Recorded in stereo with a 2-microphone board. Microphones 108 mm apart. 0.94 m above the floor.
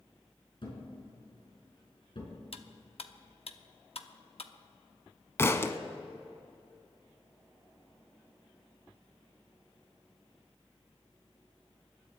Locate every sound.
0.6 s a thud: 50° left (ahead or behind), 4 m
2.5 s cutlery clinking: 65° left (ahead or behind), 0.8 m
5.4 s a thud: 25° left (ahead or behind), 0.9 m